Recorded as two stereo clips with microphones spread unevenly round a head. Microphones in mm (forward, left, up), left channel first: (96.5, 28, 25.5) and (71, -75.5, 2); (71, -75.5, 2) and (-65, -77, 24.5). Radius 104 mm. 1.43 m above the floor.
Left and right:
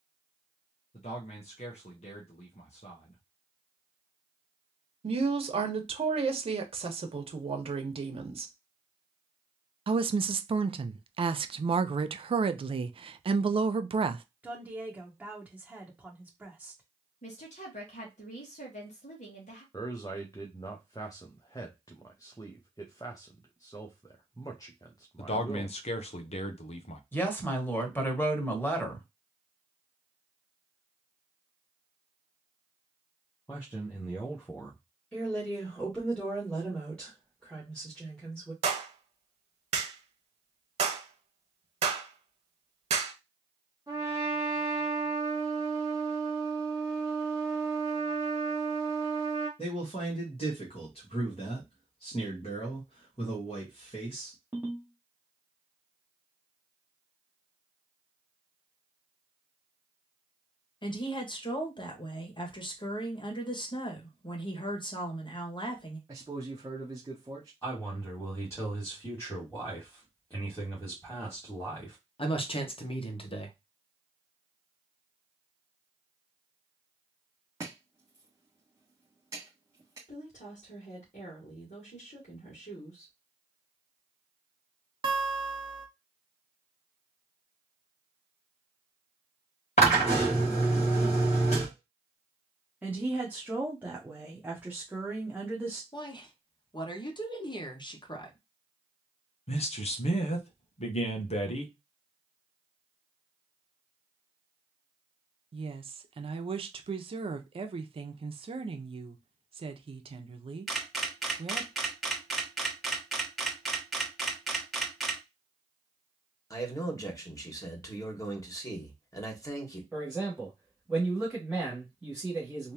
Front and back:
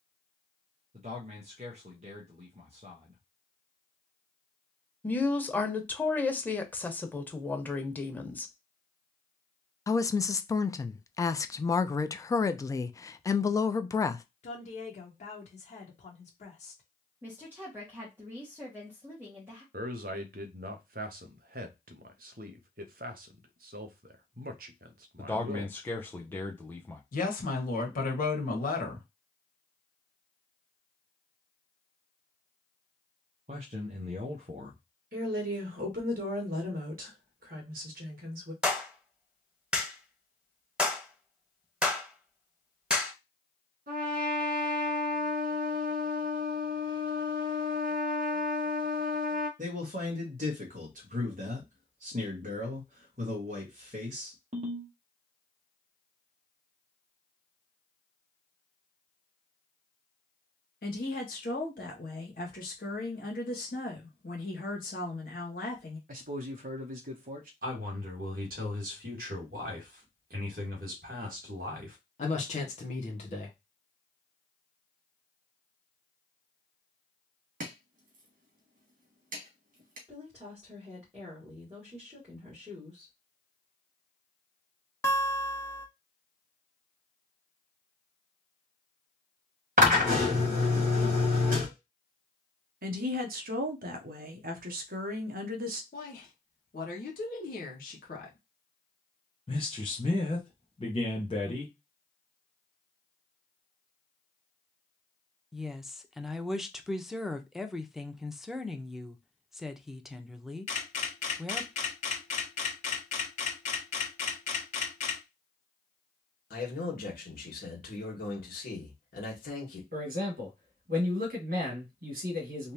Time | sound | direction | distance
0.9 | a man speaking | 125° left | 1.0 m
5.0 | a woman speaking | 80° right | 1.2 m
9.9 | a woman speaking | 65° right | 0.6 m
14.4 | a woman speaking | 25° right | 1.1 m
17.2 | a woman speaking | 100° left | 1.5 m
19.7 | a man speaking | 150° left | 0.6 m
25.2 | a man speaking | 85° left | 0.6 m
27.1 | a woman speaking | 5° left | 1.6 m
33.5 | a man speaking | 145° left | 0.5 m
35.1 | a woman speaking | 160° left | 1.5 m
38.6 | a clap | 100° right | 1.1 m
43.9 | a trumpet | straight behind | 1.6 m
49.6 | a man speaking | 135° left | 1.2 m
54.5 | a ringtone | 170° left | 0.9 m
60.8 | a woman speaking | 40° left | 1.5 m
66.1 | a man speaking | 170° right | 0.7 m
67.6 | a man speaking | 150° left | 1.7 m
72.2 | a man speaking | 45° left | 1.2 m
77.6 | chopping | straight behind | 1.6 m
80.1 | a woman speaking | 105° left | 1.9 m
85.0 | a guitar | 65° right | 1.0 m
89.8 | a drill | 130° left | 1.8 m
92.8 | a woman speaking | 175° left | 0.8 m
95.9 | a woman speaking | 35° left | 1.3 m
99.5 | a man speaking | 65° left | 1.0 m
105.5 | a woman speaking | 90° right | 0.8 m
110.7 | a camera shutter | straight ahead | 1.2 m
116.5 | a man speaking | 20° left | 1.7 m
119.9 | a man speaking | 170° left | 1.8 m